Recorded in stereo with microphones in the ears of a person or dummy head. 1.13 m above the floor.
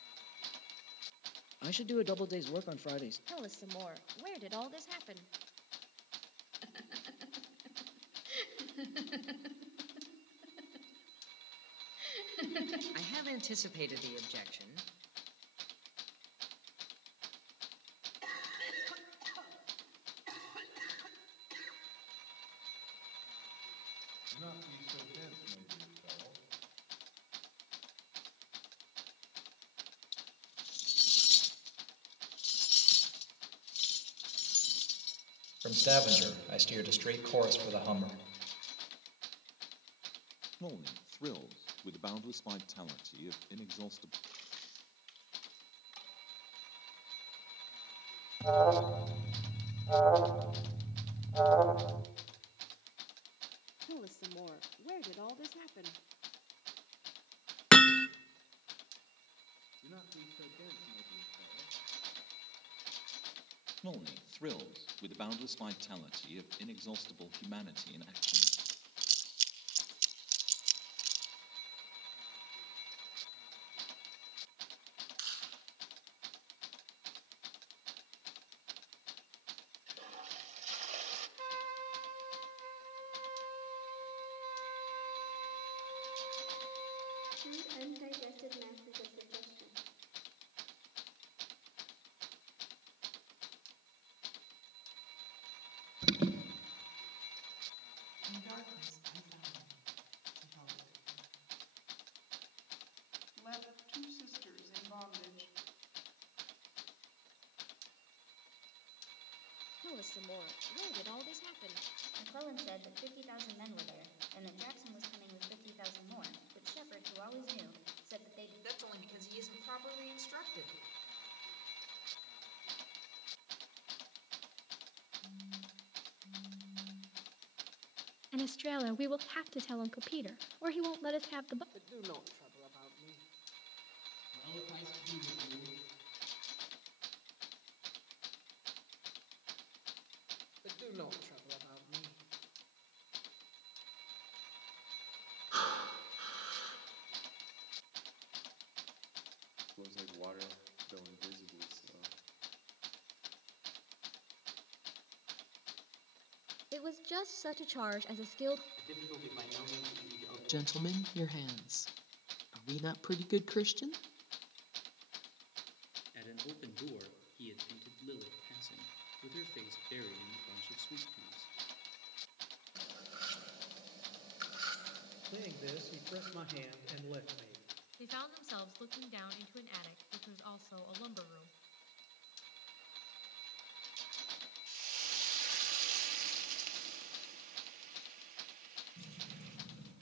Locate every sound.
1.6 s a man speaking: 40° left (ahead or behind), 0.6 m
3.3 s a woman speaking: centre (ahead or behind), 1.1 m
6.6 s laughter: 5° right (ahead or behind), 5 m
12.9 s a man speaking: 55° right (ahead or behind), 1.7 m
18.2 s a cough: 45° right (ahead or behind), 7 m
24.3 s a man speaking: 35° right (ahead or behind), 7 m
30.1 s cutlery clinking: 35° left (ahead or behind), 1.0 m
35.6 s a man speaking: 40° right (ahead or behind), 4.5 m
40.6 s a man speaking: 15° left (ahead or behind), 0.6 m
44.2 s crushing: 45° right (ahead or behind), 8 m
48.4 s an alarm: 10° right (ahead or behind), 2.0 m
53.9 s a woman speaking: 45° left (ahead or behind), 0.6 m
57.7 s hammering: 5° left (ahead or behind), 0.7 m
59.8 s a man speaking: 75° right (ahead or behind), 2.5 m
63.8 s a man speaking: centre (ahead or behind), 1.5 m
68.2 s chewing: 75° right (ahead or behind), 1.9 m
75.2 s chewing: 55° right (ahead or behind), 9.5 m
79.9 s a toilet flushing: 40° right (ahead or behind), 2 m
81.4 s a trumpet: 50° right (ahead or behind), 2.5 m
87.4 s a woman speaking: 50° right (ahead or behind), 4 m
96.0 s an alarm: 20° right (ahead or behind), 1.9 m
98.3 s a woman speaking: 90° right, 7 m
103.4 s a woman speaking: 10° left (ahead or behind), 6.5 m
109.8 s a woman speaking: 25° left (ahead or behind), 1.1 m
112.2 s a woman speaking: 50° right (ahead or behind), 4 m
118.6 s a woman speaking: 70° right (ahead or behind), 4.5 m
125.2 s a phone buzzing: 50° right (ahead or behind), 9 m
128.3 s a woman speaking: centre (ahead or behind), 0.6 m
131.7 s a man speaking: 10° right (ahead or behind), 1.6 m
134.3 s a man speaking: 25° left (ahead or behind), 9.5 m
140.6 s a man speaking: 50° right (ahead or behind), 4.5 m
145.5 s breathing: 80° right, 5.5 m
149.8 s a man speaking: 45° right (ahead or behind), 2.5 m
156.7 s a woman speaking: 15° right (ahead or behind), 0.8 m
158.8 s a man speaking: 45° right (ahead or behind), 8 m
160.5 s a woman speaking: 20° left (ahead or behind), 0.5 m
166.1 s a man speaking: 40° left (ahead or behind), 3 m
172.8 s cutlery clinking: 20° right (ahead or behind), 3.5 m
175.3 s a man speaking: 50° right (ahead or behind), 3 m
178.0 s a woman speaking: 70° left (ahead or behind), 1.0 m
184.7 s frying: 45° right (ahead or behind), 1.1 m
189.0 s keys jangling: 35° right (ahead or behind), 9.5 m